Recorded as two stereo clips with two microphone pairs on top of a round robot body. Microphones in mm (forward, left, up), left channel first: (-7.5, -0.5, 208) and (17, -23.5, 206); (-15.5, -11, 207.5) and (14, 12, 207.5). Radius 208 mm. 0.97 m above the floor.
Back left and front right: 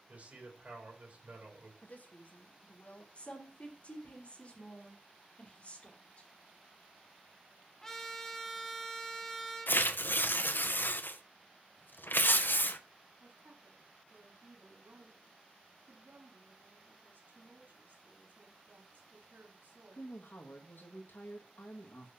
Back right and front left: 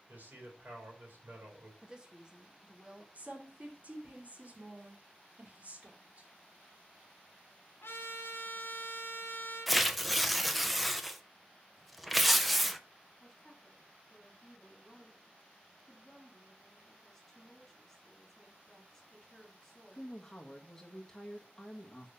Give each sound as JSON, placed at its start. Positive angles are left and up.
{"t": 0.1, "sound": "a man speaking", "azimuth_deg": 0, "distance_m": 4.5}
{"t": 1.8, "sound": "a woman speaking", "azimuth_deg": 105, "distance_m": 1.9}
{"t": 3.1, "sound": "a woman speaking", "azimuth_deg": 85, "distance_m": 3.0}
{"t": 7.8, "sound": "a trumpet", "azimuth_deg": -150, "distance_m": 0.7}
{"t": 9.7, "sound": "tearing paper", "azimuth_deg": 125, "distance_m": 0.9}
{"t": 13.2, "sound": "a woman speaking", "azimuth_deg": -65, "distance_m": 3.0}
{"t": 19.9, "sound": "a woman speaking", "azimuth_deg": 140, "distance_m": 1.5}